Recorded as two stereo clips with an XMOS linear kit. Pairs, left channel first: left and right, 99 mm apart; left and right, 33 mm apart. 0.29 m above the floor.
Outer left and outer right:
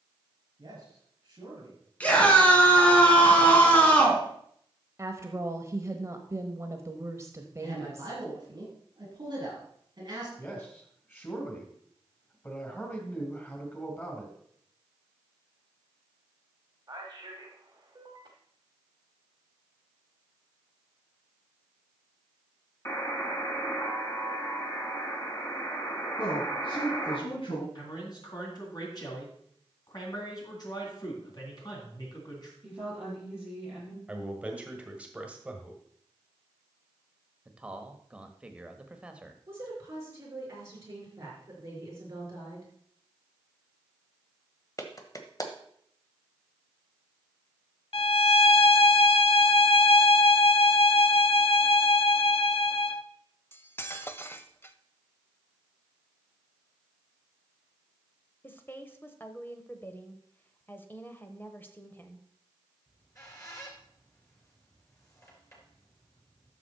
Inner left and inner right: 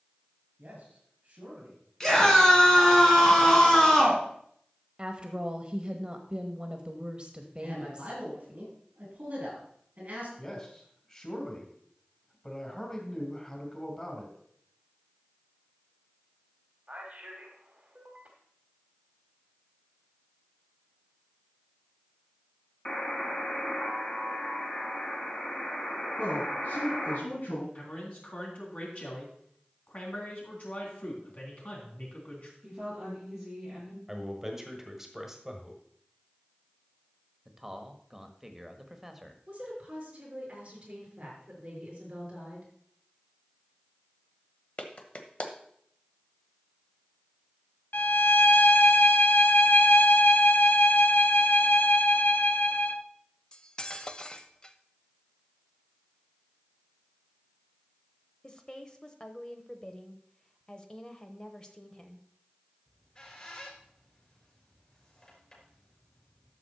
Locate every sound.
0.6 s a man speaking: 40° right (ahead or behind), 5.5 m
2.0 s a scream: 15° left (ahead or behind), 3 m
5.0 s a woman speaking: 30° right (ahead or behind), 1.0 m
7.6 s a man speaking: 40° right (ahead or behind), 6 m
10.4 s a man speaking: 20° left (ahead or behind), 3 m
16.9 s a man speaking: 40° right (ahead or behind), 1.6 m
22.9 s a buzzer: 25° left (ahead or behind), 1.5 m
26.2 s a man speaking: 60° left (ahead or behind), 3 m
27.8 s a man speaking: 45° left (ahead or behind), 3.5 m
32.6 s a woman speaking: 10° right (ahead or behind), 7 m
34.1 s a man speaking: 15° right (ahead or behind), 1.6 m
37.5 s a man speaking: 10° right (ahead or behind), 1.0 m
39.5 s a woman speaking: 30° right (ahead or behind), 5 m
44.8 s a clap: 35° left (ahead or behind), 1.2 m
47.9 s a violin: 65° left (ahead or behind), 0.6 m
53.5 s cutlery clinking: 25° left (ahead or behind), 0.6 m
58.4 s a woman speaking: 20° left (ahead or behind), 0.9 m
62.9 s a squeak: 30° left (ahead or behind), 3.5 m